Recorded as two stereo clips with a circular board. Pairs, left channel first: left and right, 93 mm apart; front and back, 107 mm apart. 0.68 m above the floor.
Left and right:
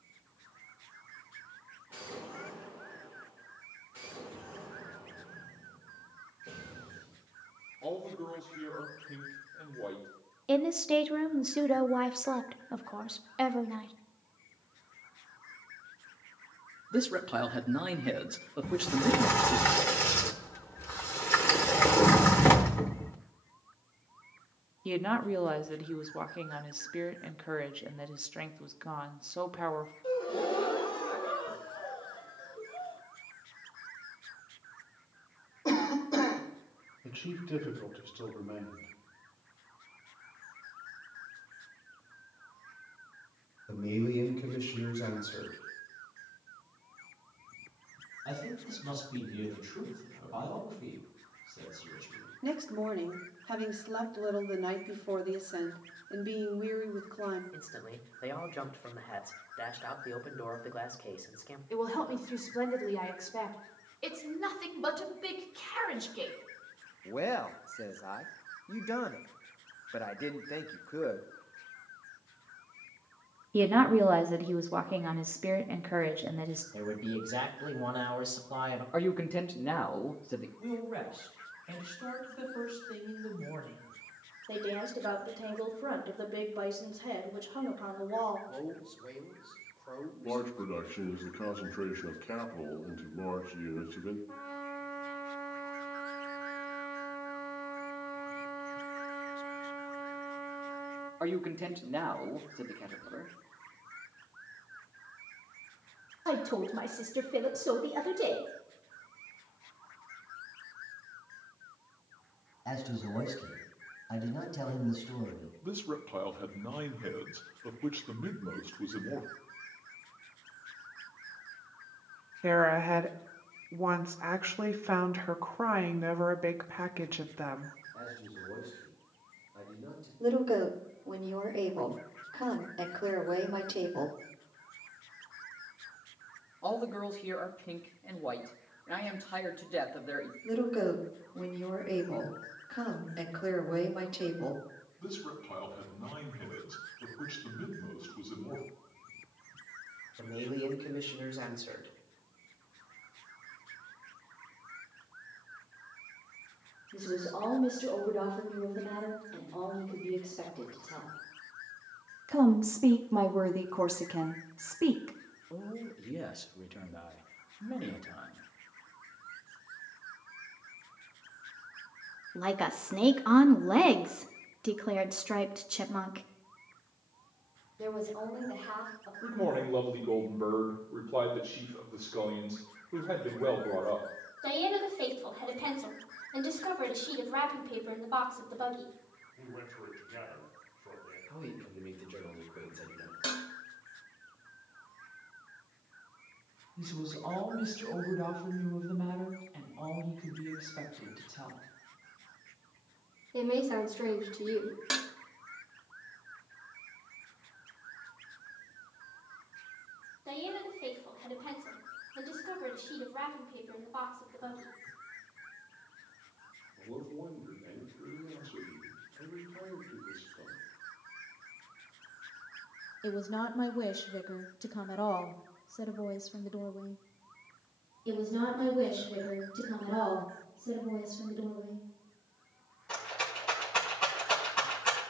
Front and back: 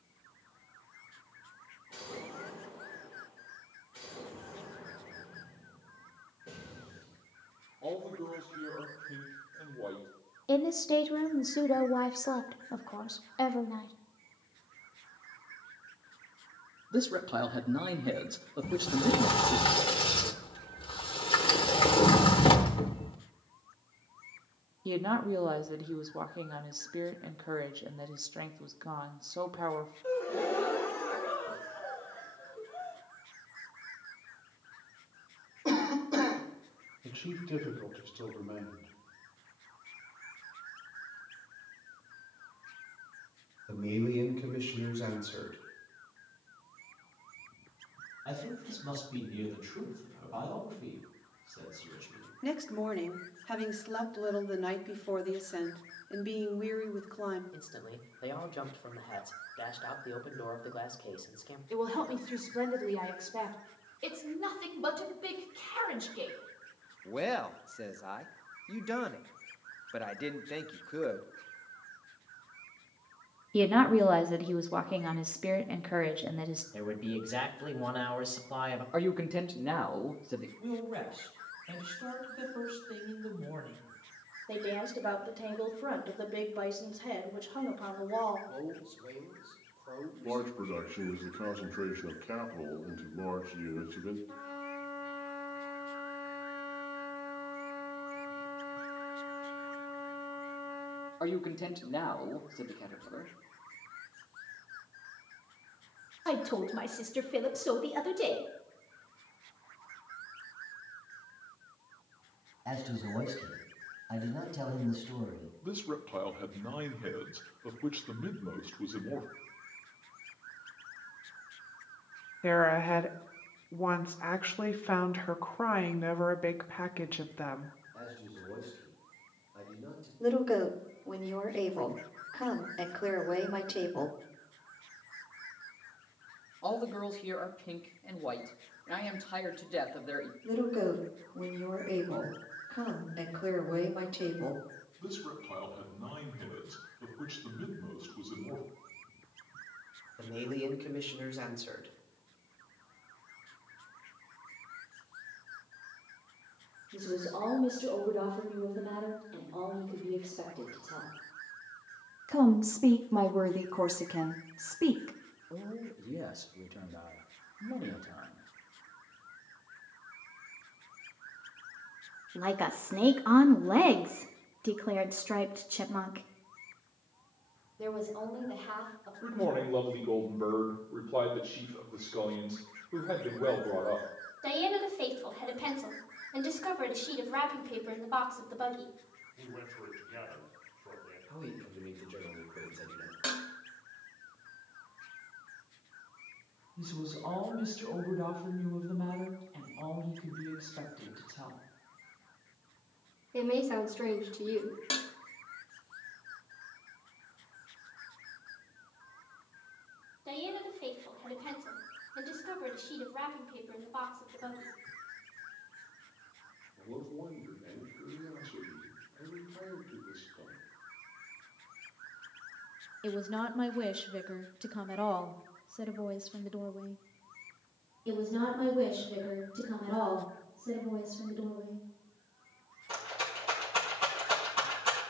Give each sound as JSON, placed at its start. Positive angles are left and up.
{"t": 1.9, "sound": "an explosion", "azimuth_deg": -155, "distance_m": 5.5}
{"t": 7.8, "sound": "a man speaking", "azimuth_deg": 180, "distance_m": 1.5}
{"t": 10.5, "sound": "a woman speaking", "azimuth_deg": -15, "distance_m": 0.7}
{"t": 16.9, "sound": "a man speaking", "azimuth_deg": -165, "distance_m": 0.9}
{"t": 18.6, "sound": "a sliding door", "azimuth_deg": 25, "distance_m": 1.0}
{"t": 24.9, "sound": "a woman speaking", "azimuth_deg": -160, "distance_m": 0.6}
{"t": 30.0, "sound": "a gasp", "azimuth_deg": 70, "distance_m": 0.9}
{"t": 35.6, "sound": "a cough", "azimuth_deg": 135, "distance_m": 3.0}
{"t": 37.0, "sound": "a man speaking", "azimuth_deg": -155, "distance_m": 3.0}
{"t": 43.7, "sound": "a man speaking", "azimuth_deg": 125, "distance_m": 3.0}
{"t": 48.2, "sound": "a man speaking", "azimuth_deg": -125, "distance_m": 6.0}
{"t": 52.4, "sound": "a woman speaking", "azimuth_deg": -90, "distance_m": 1.5}
{"t": 57.5, "sound": "a man speaking", "azimuth_deg": 25, "distance_m": 1.2}
{"t": 61.7, "sound": "a woman speaking", "azimuth_deg": 140, "distance_m": 1.9}
{"t": 64.0, "sound": "a woman speaking", "azimuth_deg": 180, "distance_m": 2.5}
{"t": 67.0, "sound": "a man speaking", "azimuth_deg": 85, "distance_m": 0.6}
{"t": 73.5, "sound": "a woman speaking", "azimuth_deg": -115, "distance_m": 0.6}
{"t": 76.7, "sound": "a man speaking", "azimuth_deg": -105, "distance_m": 2.5}
{"t": 78.9, "sound": "a man speaking", "azimuth_deg": 120, "distance_m": 0.8}
{"t": 80.6, "sound": "a man speaking", "azimuth_deg": -160, "distance_m": 5.5}
{"t": 84.5, "sound": "a woman speaking", "azimuth_deg": -130, "distance_m": 2.5}
{"t": 88.5, "sound": "a man speaking", "azimuth_deg": 175, "distance_m": 2.0}
{"t": 90.2, "sound": "a man speaking", "azimuth_deg": 130, "distance_m": 1.2}
{"t": 94.3, "sound": "a trumpet", "azimuth_deg": 160, "distance_m": 3.5}
{"t": 101.2, "sound": "a man speaking", "azimuth_deg": -30, "distance_m": 1.2}
{"t": 106.2, "sound": "a woman speaking", "azimuth_deg": -90, "distance_m": 1.3}
{"t": 112.7, "sound": "a man speaking", "azimuth_deg": 130, "distance_m": 4.5}
{"t": 115.6, "sound": "a man speaking", "azimuth_deg": -125, "distance_m": 0.9}
{"t": 122.4, "sound": "a woman speaking", "azimuth_deg": -55, "distance_m": 0.8}
{"t": 127.9, "sound": "a man speaking", "azimuth_deg": -125, "distance_m": 3.0}
{"t": 130.2, "sound": "a woman speaking", "azimuth_deg": -100, "distance_m": 1.9}
{"t": 136.6, "sound": "a man speaking", "azimuth_deg": 55, "distance_m": 1.1}
{"t": 140.4, "sound": "a woman speaking", "azimuth_deg": -175, "distance_m": 3.5}
{"t": 145.0, "sound": "a man speaking", "azimuth_deg": 165, "distance_m": 5.0}
{"t": 150.2, "sound": "a man speaking", "azimuth_deg": -120, "distance_m": 3.0}
{"t": 156.9, "sound": "a woman speaking", "azimuth_deg": 170, "distance_m": 4.5}
{"t": 162.3, "sound": "a woman speaking", "azimuth_deg": -130, "distance_m": 0.6}
{"t": 165.5, "sound": "a man speaking", "azimuth_deg": 175, "distance_m": 1.1}
{"t": 172.3, "sound": "a woman speaking", "azimuth_deg": -150, "distance_m": 0.6}
{"t": 177.8, "sound": "a woman speaking", "azimuth_deg": -150, "distance_m": 5.5}
{"t": 179.2, "sound": "a man speaking", "azimuth_deg": -135, "distance_m": 1.8}
{"t": 184.4, "sound": "a woman speaking", "azimuth_deg": -125, "distance_m": 3.5}
{"t": 189.4, "sound": "a man speaking", "azimuth_deg": -125, "distance_m": 5.0}
{"t": 191.3, "sound": "a man speaking", "azimuth_deg": -155, "distance_m": 5.5}
{"t": 193.2, "sound": "dishes clattering", "azimuth_deg": 105, "distance_m": 1.7}
{"t": 196.8, "sound": "a woman speaking", "azimuth_deg": -170, "distance_m": 5.0}
{"t": 203.3, "sound": "a woman speaking", "azimuth_deg": -120, "distance_m": 2.5}
{"t": 204.9, "sound": "dishes clattering", "azimuth_deg": -5, "distance_m": 0.7}
{"t": 210.2, "sound": "a woman speaking", "azimuth_deg": -140, "distance_m": 5.5}
{"t": 216.8, "sound": "a man speaking", "azimuth_deg": -145, "distance_m": 5.0}
{"t": 223.0, "sound": "a woman speaking", "azimuth_deg": 105, "distance_m": 0.8}
{"t": 228.1, "sound": "a woman speaking", "azimuth_deg": -120, "distance_m": 5.5}
{"t": 232.9, "sound": "a rattle", "azimuth_deg": 170, "distance_m": 4.0}